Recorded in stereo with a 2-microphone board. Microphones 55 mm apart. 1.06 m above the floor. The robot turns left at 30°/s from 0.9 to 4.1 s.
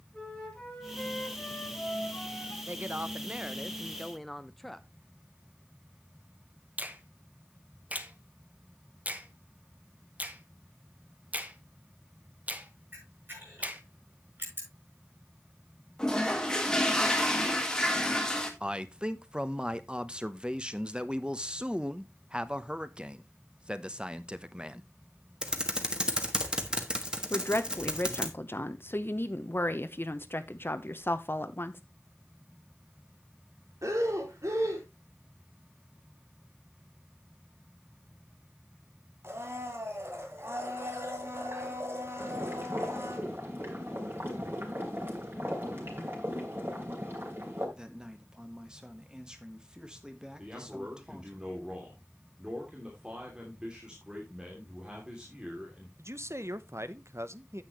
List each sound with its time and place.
0.1 s a flute: 160° left, 4 m; by 2.6 s 110° left, 4 m
2.7 s a woman speaking: 140° right, 0.5 m; by 4.9 s 175° left, 0.5 m
6.8 s a finger snap: 30° right (ahead or behind), 1.0 m
12.9 s a camera shutter: 40° right (ahead or behind), 6.5 m
16.0 s a toilet flushing: 10° left (ahead or behind), 1.8 m
18.6 s a man speaking: 15° right (ahead or behind), 0.9 m
25.4 s typing on a keyboard: 15° right (ahead or behind), 1.3 m
27.3 s a woman speaking: 45° left (ahead or behind), 0.9 m
33.8 s breathing: 70° right (ahead or behind), 2.5 m
39.2 s a blender: 50° right (ahead or behind), 2.5 m
42.2 s boiling: 45° right (ahead or behind), 3.5 m
47.8 s a man speaking: 15° right (ahead or behind), 1.4 m
50.4 s a man speaking: 15° right (ahead or behind), 3 m
56.0 s a man speaking: 60° right (ahead or behind), 0.8 m